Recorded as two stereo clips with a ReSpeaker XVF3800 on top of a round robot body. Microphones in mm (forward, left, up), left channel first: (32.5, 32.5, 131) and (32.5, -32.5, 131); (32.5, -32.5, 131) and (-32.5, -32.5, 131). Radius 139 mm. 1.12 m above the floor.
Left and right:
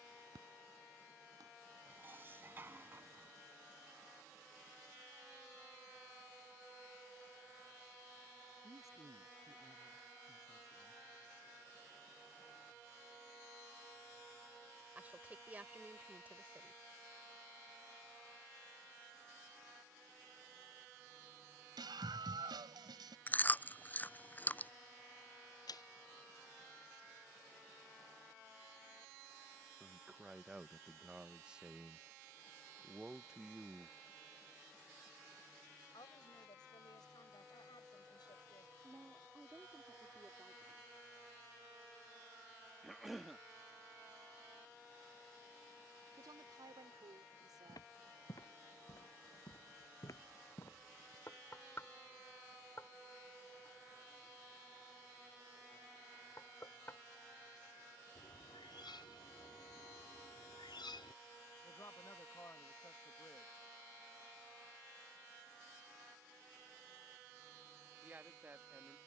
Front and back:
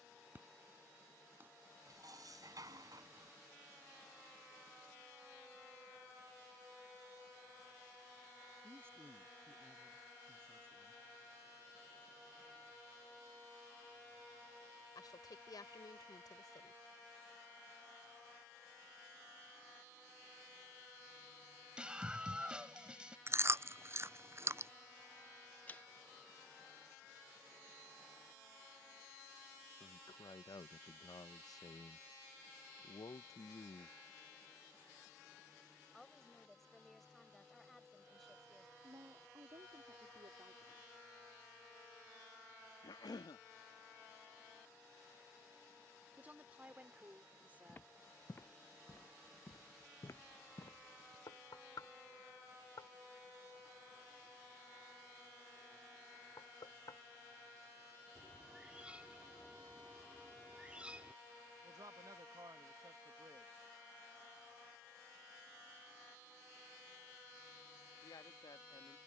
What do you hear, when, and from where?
0.3 s an explosion: 125° right
1.9 s dishes clattering: 150° right
8.6 s a man speaking: 125° right
14.9 s a woman speaking: 25° right
21.8 s a scream: 105° right
23.3 s chewing: 145° left
25.7 s a man speaking: 65° left
29.8 s a man speaking: 15° right
35.9 s a woman speaking: 85° left
38.8 s a woman speaking: 155° right
42.8 s a cough: straight ahead
46.1 s a woman speaking: 115° right
47.7 s footsteps: 60° left; by 51.2 s 40° left
51.3 s knocking: 35° left
58.1 s a bird: 105° left
61.6 s a man speaking: 145° left
68.0 s a man speaking: 25° right